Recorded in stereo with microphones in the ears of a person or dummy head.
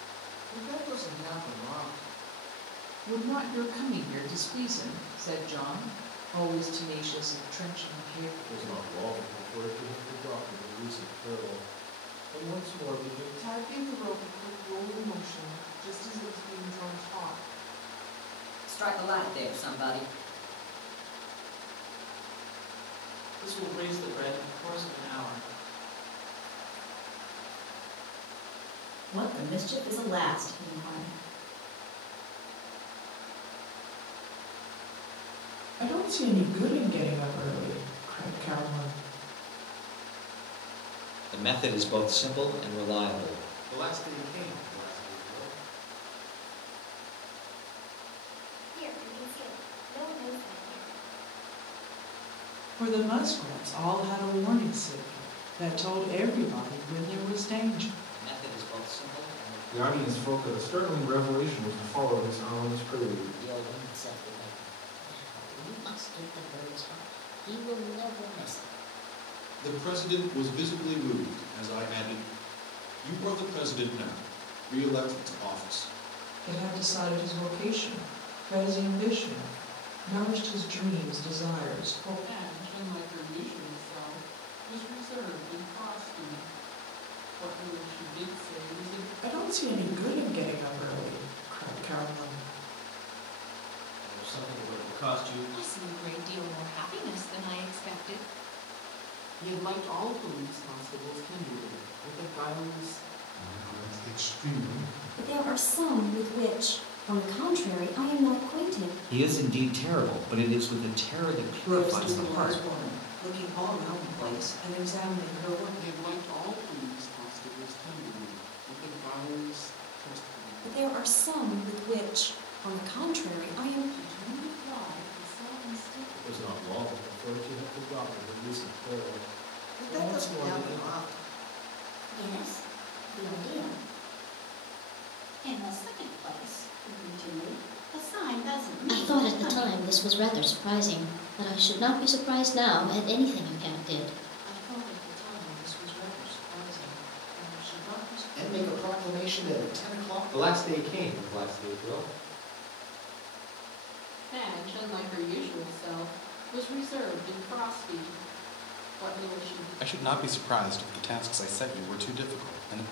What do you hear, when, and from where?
0.5 s a man speaking: 10° right (ahead or behind), 0.9 m
3.1 s a woman speaking: 85° right, 0.6 m
8.4 s a man speaking: 15° right (ahead or behind), 0.6 m
13.4 s a woman speaking: 20° right (ahead or behind), 1.9 m
18.7 s a man speaking: 85° left, 1.0 m
23.4 s a man speaking: 35° left (ahead or behind), 1.9 m
29.1 s a woman speaking: 60° right (ahead or behind), 1.7 m
35.8 s a woman speaking: 25° right (ahead or behind), 1.2 m
41.3 s a man speaking: 35° left (ahead or behind), 0.8 m
43.7 s a man speaking: 75° right (ahead or behind), 1.0 m
48.8 s a woman speaking: 50° left (ahead or behind), 1.7 m
52.8 s a woman speaking: 10° right (ahead or behind), 1.0 m
58.1 s a man speaking: 35° left (ahead or behind), 1.6 m
59.7 s a man speaking: 20° right (ahead or behind), 1.6 m
63.4 s a man speaking: 25° left (ahead or behind), 1.0 m
69.6 s a man speaking: 50° left (ahead or behind), 1.2 m
76.5 s a woman speaking: 30° right (ahead or behind), 1.1 m
82.2 s a woman speaking: 30° right (ahead or behind), 1.2 m
89.2 s a woman speaking: 75° right (ahead or behind), 0.8 m
94.0 s a man speaking: 40° right (ahead or behind), 1.1 m
95.5 s a woman speaking: 40° left (ahead or behind), 0.7 m
99.4 s a man speaking: 15° left (ahead or behind), 1.0 m
103.4 s a man speaking: 65° right (ahead or behind), 1.4 m
105.2 s a woman speaking: 55° left (ahead or behind), 2 m
109.1 s a man speaking: 35° right (ahead or behind), 0.6 m
111.7 s a woman speaking: 45° left (ahead or behind), 1.8 m
115.8 s a man speaking: 45° left (ahead or behind), 0.8 m
120.6 s a woman speaking: 60° right (ahead or behind), 0.6 m
123.9 s a woman speaking: 65° right (ahead or behind), 1.5 m
126.1 s a man speaking: 30° right (ahead or behind), 0.9 m
129.8 s a man speaking: 65° left (ahead or behind), 0.7 m
132.1 s a woman speaking: 10° left (ahead or behind), 1.5 m
135.4 s a woman speaking: 10° left (ahead or behind), 2.0 m
138.9 s a woman speaking: 30° left (ahead or behind), 0.8 m
144.4 s a woman speaking: 10° right (ahead or behind), 1.3 m
148.3 s a man speaking: centre (ahead or behind), 1.8 m
150.3 s a man speaking: 15° right (ahead or behind), 1.5 m
154.3 s a woman speaking: 5° left (ahead or behind), 2 m
159.8 s a man speaking: 45° left (ahead or behind), 0.6 m